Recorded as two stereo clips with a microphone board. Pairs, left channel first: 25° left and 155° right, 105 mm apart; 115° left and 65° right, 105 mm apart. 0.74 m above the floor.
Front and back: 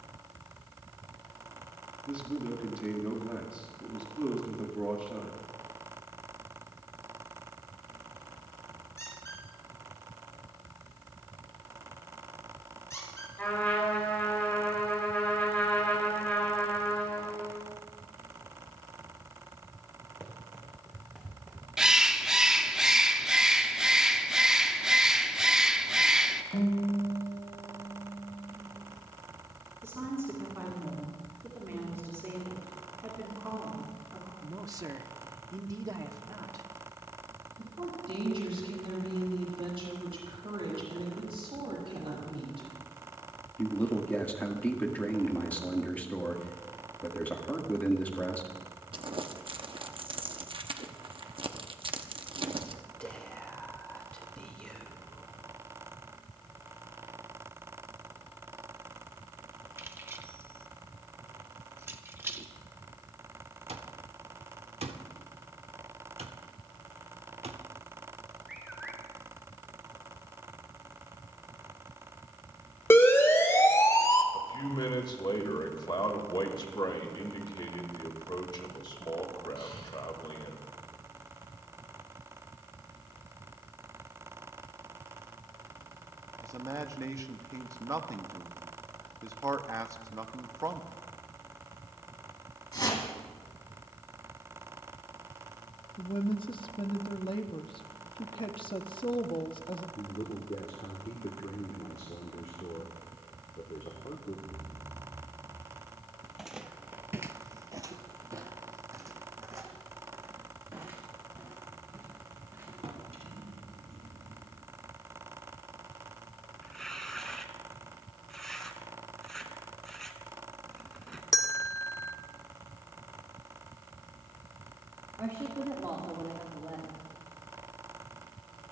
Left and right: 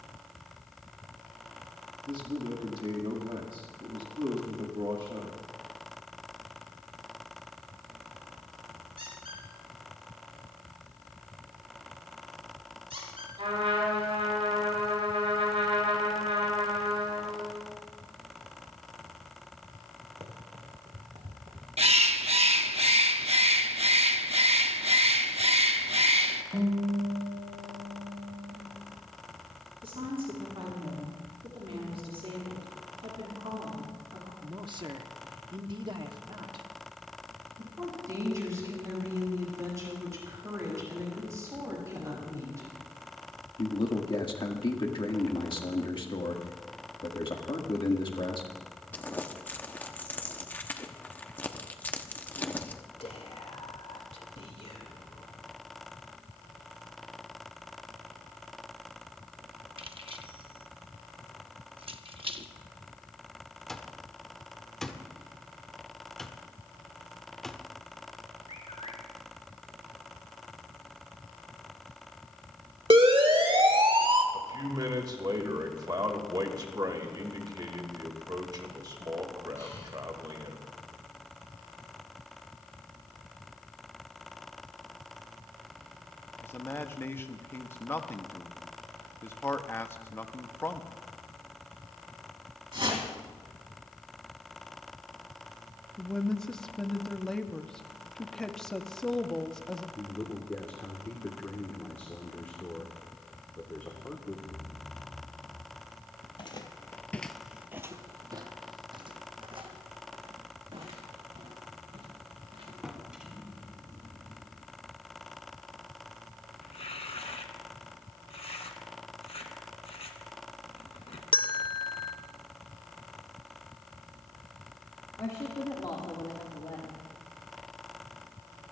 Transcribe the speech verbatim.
This window contained no glass. It was closed with a broad shutter. The sign signified more that the man was disabled, had been crawling. No, sir. Indeed I have not. What dangers can there be in the adventure which courage and a good sword cannot meet? You little guess how deep it drained my slender store, but there's a heart within this brass. Minutes later, a cloud of white spray indicated the approach of a small crowd traveling in. His imagination paints nothing to him. His heart asks nothing from him. The women suspended their labors to catch such syllables as a... You little guessed how deep it drained my slender store. But there's a heart with me. Our ship isn't lost, so we'll have to let.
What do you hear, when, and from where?
2.1 s a man speaking: 85° right, 1.8 m
9.0 s a squeak: 40° right, 4.5 m
13.4 s a trumpet: 50° right, 8.5 m
20.2 s running footsteps: 55° right, 3 m; by 21.7 s 80° right, 2.5 m
21.8 s a bird: 75° right, 0.7 m
26.5 s a guitar: 5° right, 3.5 m
29.8 s a woman speaking: 90° right, 7 m
34.4 s a man speaking: 105° right, 1.1 m
37.6 s a woman speaking: 125° right, 6.5 m
43.6 s a man speaking: 95° left, 1.7 m
48.9 s crumpling: 175° right, 0.9 m
53.0 s whispering: 100° left, 2.5 m
59.8 s keys jangling: 90° right, 0.9 m
63.7 s an alarm clock: 160° right, 0.9 m
68.5 s a bird: 120° left, 3.5 m
72.9 s a siren: 45° right, 2.5 m; by 74.2 s 30° right, 1.2 m
74.3 s a man speaking: 20° right, 2.5 m
79.6 s breathing: 55° left, 6 m
86.4 s a man speaking: 165° left, 0.8 m
92.7 s a whoosh: 25° right, 3 m
96.0 s a woman speaking: 30° left, 0.9 m
100.0 s a man speaking: 45° left, 1.6 m
104.5 s a thud: 125° left, 7 m
106.2 s footsteps: 115° left, 1.1 m; by 112.7 s 95° right, 4.5 m
112.8 s a drawer: 150° right, 2 m
116.6 s tearing paper: 110° left, 1.5 m
121.3 s a bell: 80° left, 0.6 m
125.2 s a woman speaking: 150° left, 1.9 m